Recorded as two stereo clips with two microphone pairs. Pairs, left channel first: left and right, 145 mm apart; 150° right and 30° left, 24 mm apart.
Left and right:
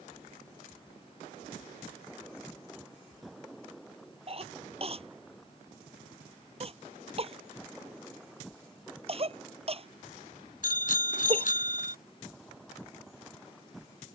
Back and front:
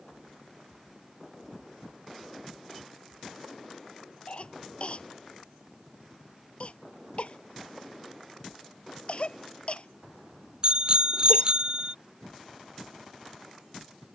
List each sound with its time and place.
4.3 s a cough: 125° right
10.6 s a bicycle bell: 80° left